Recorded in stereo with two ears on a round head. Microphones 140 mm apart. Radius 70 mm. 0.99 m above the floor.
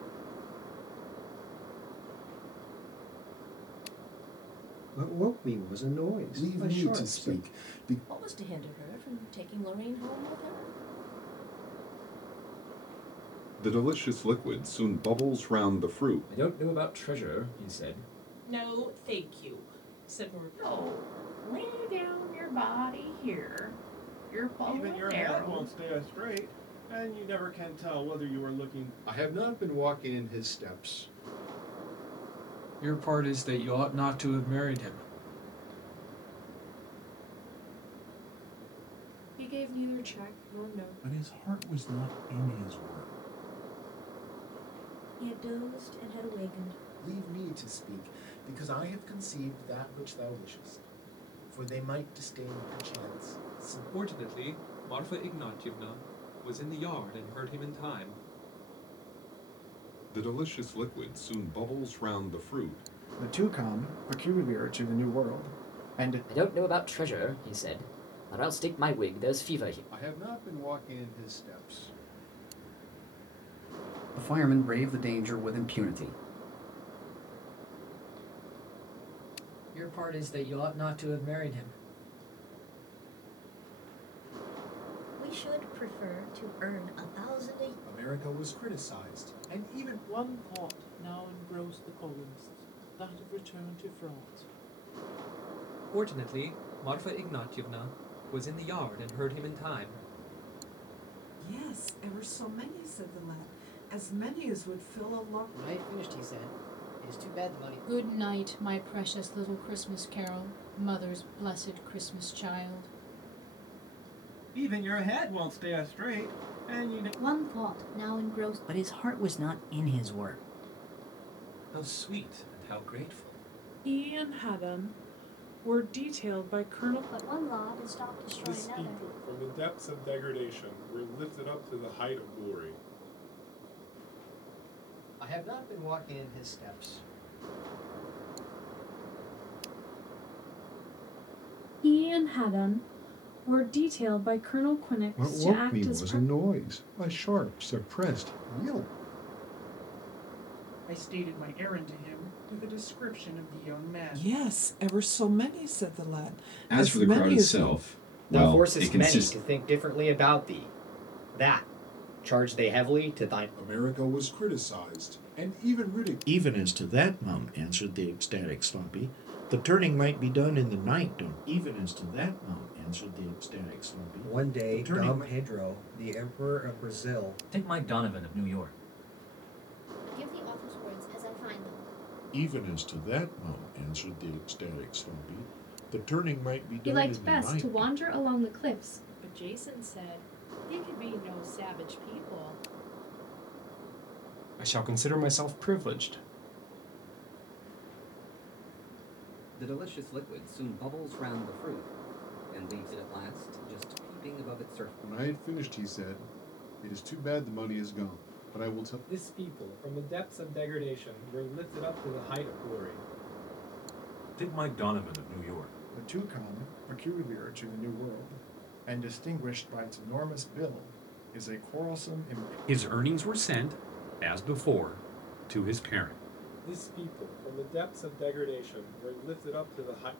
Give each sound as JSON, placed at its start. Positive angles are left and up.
{"t": 5.0, "sound": "a man speaking", "side_deg": -70, "distance_m": 1.6}
{"t": 6.3, "sound": "a man speaking", "side_deg": -25, "distance_m": 1.0}
{"t": 8.1, "sound": "a woman speaking", "side_deg": -30, "distance_m": 0.7}
{"t": 13.6, "sound": "a man speaking", "side_deg": -45, "distance_m": 1.0}
{"t": 16.3, "sound": "a man speaking", "side_deg": 55, "distance_m": 0.7}
{"t": 18.5, "sound": "a woman speaking", "side_deg": -30, "distance_m": 1.7}
{"t": 20.6, "sound": "a woman speaking", "side_deg": -55, "distance_m": 1.2}
{"t": 24.6, "sound": "a man speaking", "side_deg": -30, "distance_m": 1.0}
{"t": 29.1, "sound": "a man speaking", "side_deg": -60, "distance_m": 1.3}
{"t": 32.8, "sound": "a man speaking", "side_deg": -5, "distance_m": 1.0}
{"t": 39.4, "sound": "a woman speaking", "side_deg": -40, "distance_m": 1.6}
{"t": 41.0, "sound": "a man speaking", "side_deg": -5, "distance_m": 1.2}
{"t": 45.2, "sound": "a woman speaking", "side_deg": -35, "distance_m": 1.7}
{"t": 47.0, "sound": "a man speaking", "side_deg": -75, "distance_m": 1.5}
{"t": 53.9, "sound": "a man speaking", "side_deg": 25, "distance_m": 1.1}
{"t": 60.1, "sound": "a man speaking", "side_deg": 40, "distance_m": 0.8}
{"t": 63.2, "sound": "a man speaking", "side_deg": -25, "distance_m": 0.9}
{"t": 66.3, "sound": "a man speaking", "side_deg": 25, "distance_m": 0.6}
{"t": 69.9, "sound": "a man speaking", "side_deg": -15, "distance_m": 0.8}
{"t": 74.2, "sound": "a man speaking", "side_deg": -10, "distance_m": 0.7}
{"t": 79.7, "sound": "a man speaking", "side_deg": 0, "distance_m": 0.9}
{"t": 85.2, "sound": "a woman speaking", "side_deg": -75, "distance_m": 0.8}
{"t": 87.8, "sound": "a man speaking", "side_deg": -25, "distance_m": 1.7}
{"t": 90.1, "sound": "a woman speaking", "side_deg": 15, "distance_m": 0.6}
{"t": 95.9, "sound": "a man speaking", "side_deg": -20, "distance_m": 0.7}
{"t": 101.4, "sound": "a woman speaking", "side_deg": -80, "distance_m": 1.5}
{"t": 105.5, "sound": "a man speaking", "side_deg": -35, "distance_m": 1.0}
{"t": 107.9, "sound": "a woman speaking", "side_deg": -30, "distance_m": 0.8}
{"t": 114.5, "sound": "a man speaking", "side_deg": -70, "distance_m": 1.8}
{"t": 117.2, "sound": "a woman speaking", "side_deg": -30, "distance_m": 1.8}
{"t": 118.7, "sound": "a man speaking", "side_deg": -5, "distance_m": 0.6}
{"t": 121.7, "sound": "a man speaking", "side_deg": -75, "distance_m": 1.3}
{"t": 123.8, "sound": "a woman speaking", "side_deg": -45, "distance_m": 0.6}
{"t": 127.1, "sound": "a woman speaking", "side_deg": 30, "distance_m": 1.0}
{"t": 128.4, "sound": "a man speaking", "side_deg": 45, "distance_m": 1.1}
{"t": 135.2, "sound": "a man speaking", "side_deg": -30, "distance_m": 1.6}
{"t": 141.8, "sound": "a woman speaking", "side_deg": -20, "distance_m": 1.5}
{"t": 145.2, "sound": "a man speaking", "side_deg": 0, "distance_m": 0.5}
{"t": 150.9, "sound": "a woman speaking", "side_deg": -55, "distance_m": 1.6}
{"t": 154.2, "sound": "a woman speaking", "side_deg": -35, "distance_m": 0.6}
{"t": 156.7, "sound": "a man speaking", "side_deg": 65, "distance_m": 0.9}
{"t": 158.3, "sound": "a man speaking", "side_deg": -50, "distance_m": 0.9}
{"t": 163.6, "sound": "a man speaking", "side_deg": -35, "distance_m": 1.1}
{"t": 166.3, "sound": "a man speaking", "side_deg": -55, "distance_m": 0.6}
{"t": 171.5, "sound": "a man speaking", "side_deg": -55, "distance_m": 1.6}
{"t": 174.2, "sound": "a man speaking", "side_deg": -60, "distance_m": 0.7}
{"t": 177.5, "sound": "a man speaking", "side_deg": 5, "distance_m": 1.2}
{"t": 180.1, "sound": "a woman speaking", "side_deg": -50, "distance_m": 1.4}
{"t": 182.3, "sound": "a man speaking", "side_deg": 35, "distance_m": 0.6}
{"t": 186.8, "sound": "a woman speaking", "side_deg": -75, "distance_m": 1.6}
{"t": 189.2, "sound": "a woman speaking", "side_deg": -40, "distance_m": 0.8}
{"t": 194.6, "sound": "a man speaking", "side_deg": -25, "distance_m": 0.7}
{"t": 199.6, "sound": "a man speaking", "side_deg": -5, "distance_m": 0.9}
{"t": 205.0, "sound": "a man speaking", "side_deg": 20, "distance_m": 0.7}
{"t": 209.1, "sound": "a man speaking", "side_deg": -10, "distance_m": 1.3}
{"t": 214.4, "sound": "a man speaking", "side_deg": 15, "distance_m": 0.9}
{"t": 215.9, "sound": "a man speaking", "side_deg": -55, "distance_m": 0.8}
{"t": 222.7, "sound": "a man speaking", "side_deg": -70, "distance_m": 0.7}
{"t": 226.7, "sound": "a man speaking", "side_deg": 20, "distance_m": 0.8}